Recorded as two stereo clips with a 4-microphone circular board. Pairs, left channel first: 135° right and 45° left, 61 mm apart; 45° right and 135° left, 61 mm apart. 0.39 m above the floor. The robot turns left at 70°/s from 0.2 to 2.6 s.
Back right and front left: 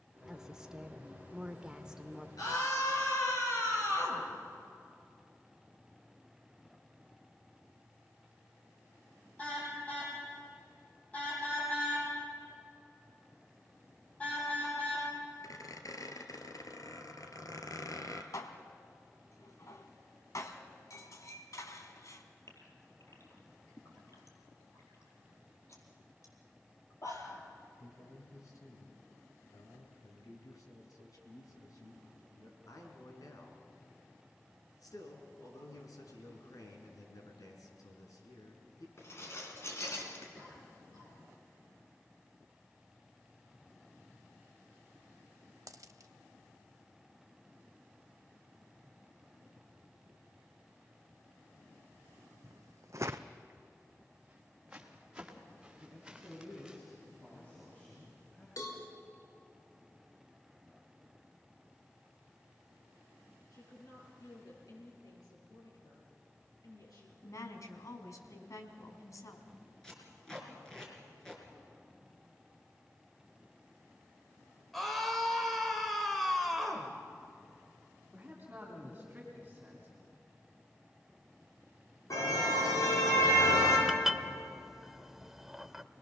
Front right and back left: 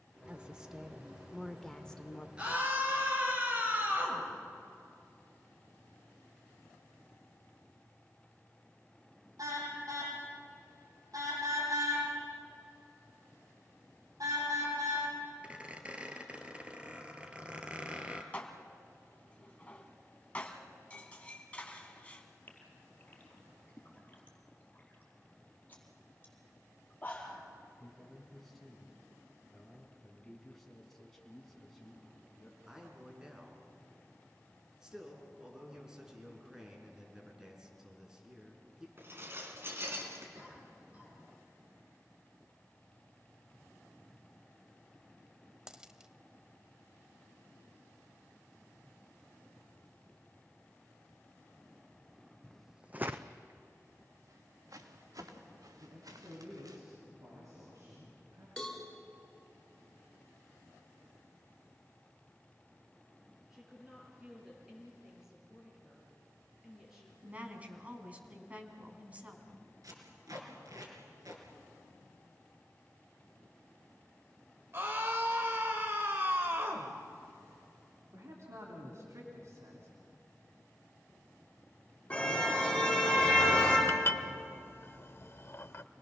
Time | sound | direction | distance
0.3 | a woman speaking | 115° left | 0.8 m
2.4 | a scream | 150° right | 7.5 m
9.4 | a car horn | 155° left | 9 m
15.4 | a squeak | 155° right | 2.0 m
18.3 | dishes clattering | 110° right | 1.9 m
22.5 | a gasp | 105° right | 4.5 m
27.8 | a man speaking | 130° right | 4 m
32.7 | a man speaking | 145° right | 4.5 m
39.0 | dishes clattering | straight behind | 3 m
40.4 | a cough | 160° right | 8 m
45.7 | a dropped coin | 60° left | 0.7 m
52.4 | footsteps | 25° left | 0.9 m
55.8 | a man speaking | 160° left | 7 m
58.6 | a cowbell | 120° right | 4.5 m
63.5 | a woman speaking | 140° right | 6 m
67.2 | a woman speaking | 160° right | 3.5 m
69.8 | tape being pulled | 145° left | 4.5 m
74.7 | a scream | 135° left | 1.4 m
78.1 | a man speaking | 115° left | 3.5 m
82.1 | a car horn | 120° right | 7.5 m
83.9 | dishes clattering | 35° right | 0.7 m